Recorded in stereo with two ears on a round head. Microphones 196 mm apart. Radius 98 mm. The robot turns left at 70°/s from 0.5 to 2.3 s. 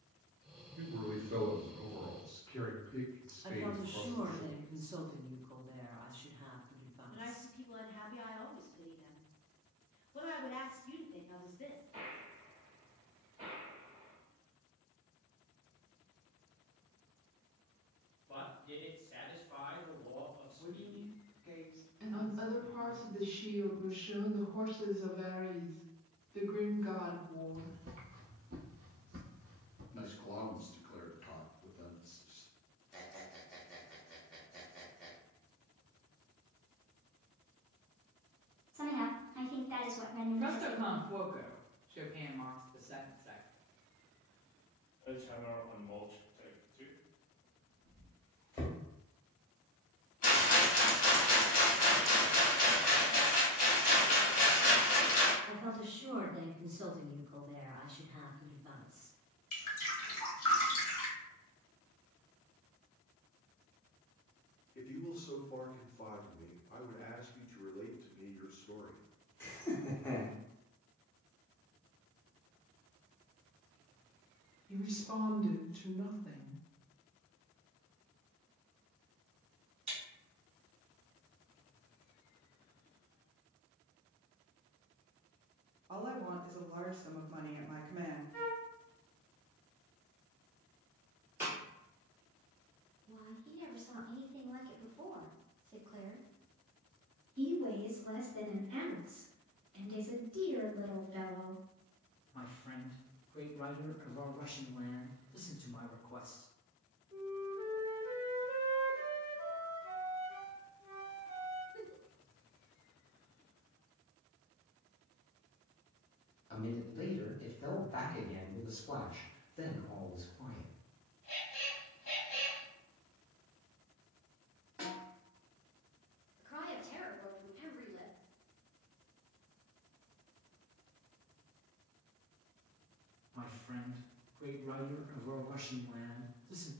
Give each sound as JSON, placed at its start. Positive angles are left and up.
{"t": 0.8, "sound": "a man speaking", "side_deg": -45, "distance_m": 0.8}
{"t": 3.4, "sound": "a woman speaking", "side_deg": -15, "distance_m": 0.5}
{"t": 7.1, "sound": "a woman speaking", "side_deg": 35, "distance_m": 0.7}
{"t": 11.9, "sound": "a gunshot", "side_deg": -30, "distance_m": 1.2}
{"t": 18.3, "sound": "a man speaking", "side_deg": 15, "distance_m": 1.3}
{"t": 20.6, "sound": "a woman speaking", "side_deg": 10, "distance_m": 1.0}
{"t": 22.0, "sound": "a woman speaking", "side_deg": 0, "distance_m": 1.0}
{"t": 27.5, "sound": "footsteps", "side_deg": -35, "distance_m": 0.8}
{"t": 29.9, "sound": "a man speaking", "side_deg": 35, "distance_m": 0.8}
{"t": 32.9, "sound": "a squeak", "side_deg": 0, "distance_m": 0.7}
{"t": 38.7, "sound": "a woman speaking", "side_deg": -10, "distance_m": 1.1}
{"t": 40.4, "sound": "a woman speaking", "side_deg": -35, "distance_m": 1.2}
{"t": 45.1, "sound": "hammering", "side_deg": 15, "distance_m": 1.2}
{"t": 50.2, "sound": "a rattle", "side_deg": 40, "distance_m": 1.0}
{"t": 55.5, "sound": "a woman speaking", "side_deg": -25, "distance_m": 1.1}
{"t": 59.5, "sound": "dripping", "side_deg": 35, "distance_m": 1.0}
{"t": 64.8, "sound": "a man speaking", "side_deg": 40, "distance_m": 1.0}
{"t": 69.4, "sound": "laughter", "side_deg": 10, "distance_m": 0.5}
{"t": 74.7, "sound": "a woman speaking", "side_deg": 5, "distance_m": 0.7}
{"t": 79.9, "sound": "breaking glass", "side_deg": -25, "distance_m": 1.4}
{"t": 85.9, "sound": "a woman speaking", "side_deg": -20, "distance_m": 0.5}
{"t": 88.3, "sound": "a flute", "side_deg": 10, "distance_m": 1.4}
{"t": 91.4, "sound": "a snare drum", "side_deg": -10, "distance_m": 1.3}
{"t": 93.1, "sound": "a woman speaking", "side_deg": -20, "distance_m": 0.8}
{"t": 97.4, "sound": "a woman speaking", "side_deg": -45, "distance_m": 1.2}
{"t": 102.3, "sound": "a man speaking", "side_deg": 25, "distance_m": 0.8}
{"t": 107.1, "sound": "a flute", "side_deg": -10, "distance_m": 0.9}
{"t": 111.7, "sound": "a giggle", "side_deg": -35, "distance_m": 1.5}
{"t": 116.5, "sound": "a man speaking", "side_deg": 25, "distance_m": 0.9}
{"t": 121.3, "sound": "a squeak", "side_deg": 35, "distance_m": 1.2}
{"t": 124.8, "sound": "a snare drum", "side_deg": -10, "distance_m": 1.6}
{"t": 126.4, "sound": "a woman speaking", "side_deg": 35, "distance_m": 0.8}
{"t": 133.3, "sound": "a man speaking", "side_deg": -45, "distance_m": 0.8}